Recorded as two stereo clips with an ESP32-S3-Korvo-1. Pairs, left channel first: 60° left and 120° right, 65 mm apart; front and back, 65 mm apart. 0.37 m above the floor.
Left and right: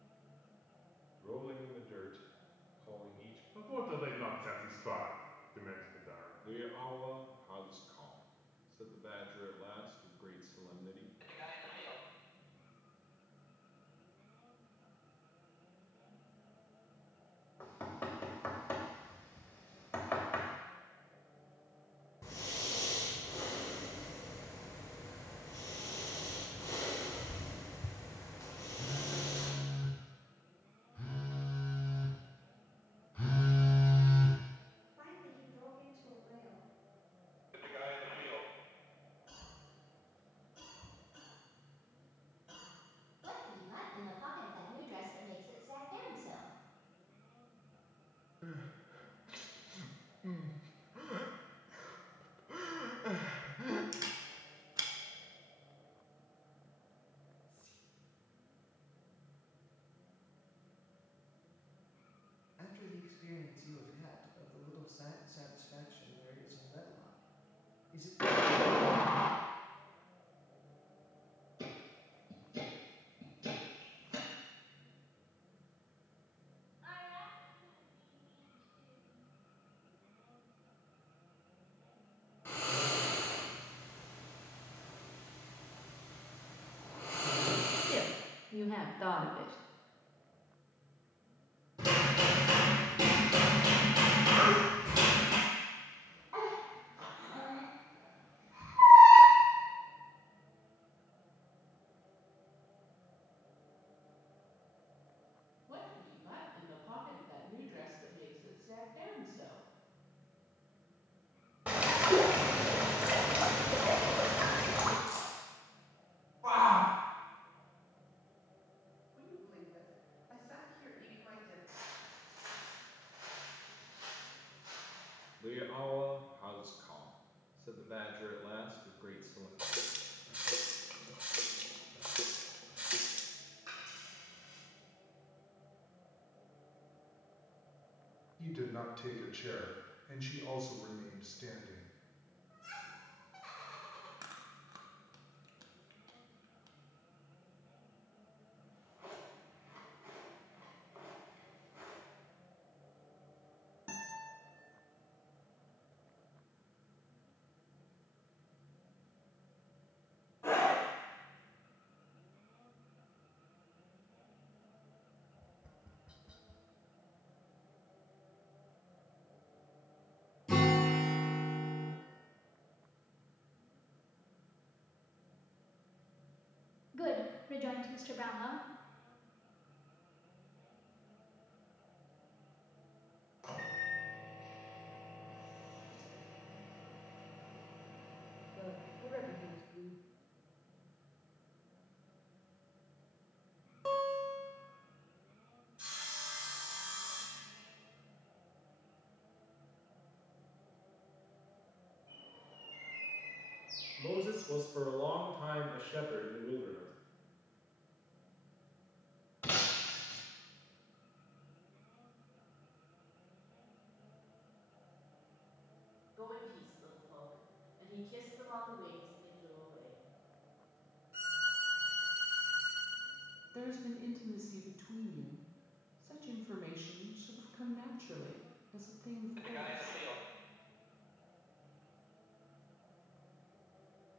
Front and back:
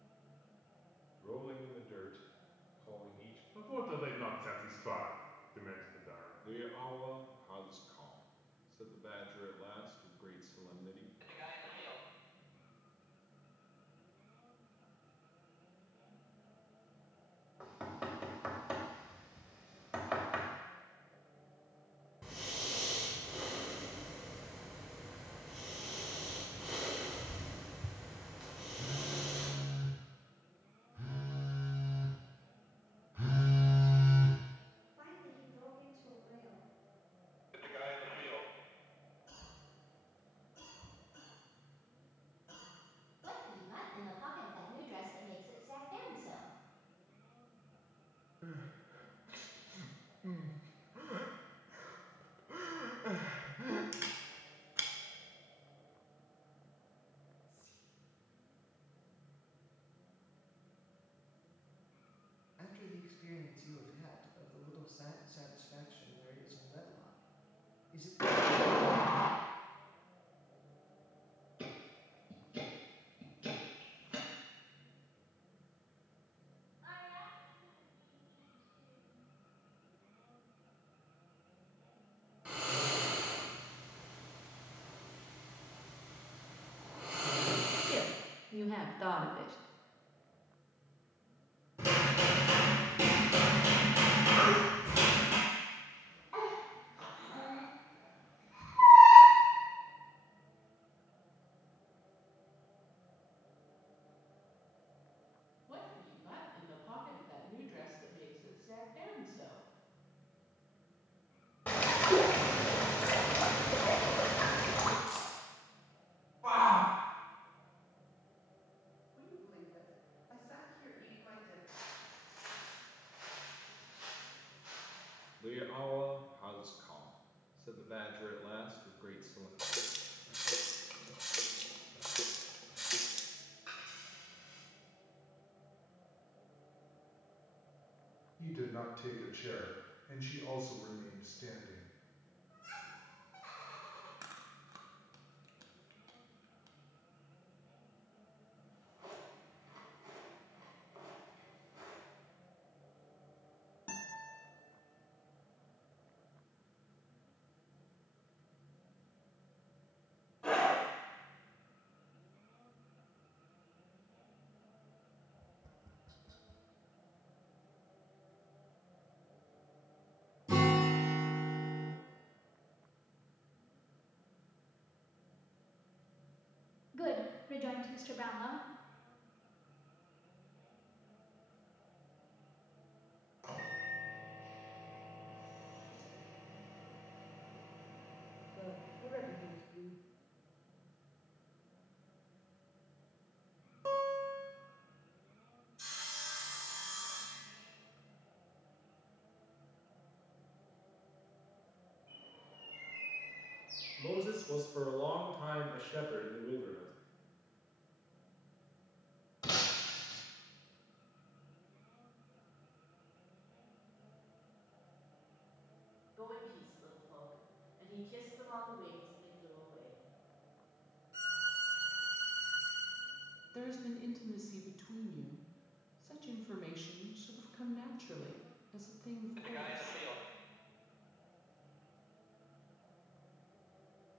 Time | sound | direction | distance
1.2 | a man speaking | 55° right | 1.0 m
3.5 | a man speaking | 125° right | 0.8 m
6.4 | a man speaking | 120° right | 0.9 m
11.2 | a man speaking | 135° left | 2.5 m
17.6 | knocking | 110° left | 0.9 m
22.2 | breathing | 100° left | 1.2 m
28.8 | a phone buzzing | 125° left | 1.0 m
35.0 | a woman speaking | 175° left | 2.5 m
37.5 | a man speaking | 85° right | 1.4 m
39.3 | a cough | 45° right | 2 m
43.2 | a woman speaking | 120° right | 2.5 m
48.4 | crying | 175° left | 0.6 m
53.9 | a camera shutter | 125° right | 0.7 m
57.5 | whispering | 10° left | 1.4 m
62.6 | a man speaking | 55° left | 1.2 m
68.2 | an explosion | 5° left | 0.8 m
71.6 | ticking | 110° right | 2.5 m
76.8 | a child speaking | 165° left | 1.5 m
82.5 | snoring | 110° left | 1.4 m
87.9 | a woman speaking | 95° left | 0.8 m
91.8 | hammering | 130° right | 2.5 m
94.4 | a baby crying | 85° right | 3 m
105.7 | a woman speaking | 105° right | 3 m
111.7 | a bird | 60° right | 0.9 m
115.1 | a dropped coin | 95° left | 1.4 m
116.4 | a shout | 110° right | 2.5 m
119.1 | a woman speaking | 45° right | 2 m
121.7 | footsteps | 75° right | 0.9 m
125.4 | a man speaking | 125° right | 0.9 m
129.6 | a running tap | 100° right | 0.5 m
133.7 | a dropped coin | 105° right | 3 m
138.4 | a man speaking | 20° right | 1.4 m
142.5 | laughter | 25° right | 1.5 m
144.2 | chewing | 145° right | 0.6 m
148.6 | a drawer | 175° right | 1.5 m
153.9 | a guitar | 65° right | 1.3 m
160.4 | a scream | 75° left | 1.1 m
165.3 | tapping | 165° left | 0.6 m
170.5 | a guitar | 140° left | 1.9 m
176.9 | a woman speaking | 30° left | 0.8 m
183.4 | a microwave | 170° left | 1.2 m
188.6 | a woman speaking | 15° left | 1.0 m
193.8 | a guitar | 145° left | 1.0 m
195.8 | sawing | 80° right | 1.5 m
202.1 | a bird | 135° right | 2.5 m
204.0 | a man speaking | 110° right | 1.2 m
209.4 | breaking glass | 5° left | 0.6 m
216.2 | a woman speaking | 125° right | 3 m
221.1 | a violin | 165° right | 1.3 m
223.5 | a woman speaking | 90° right | 1.3 m
229.4 | a man speaking | 135° right | 1.0 m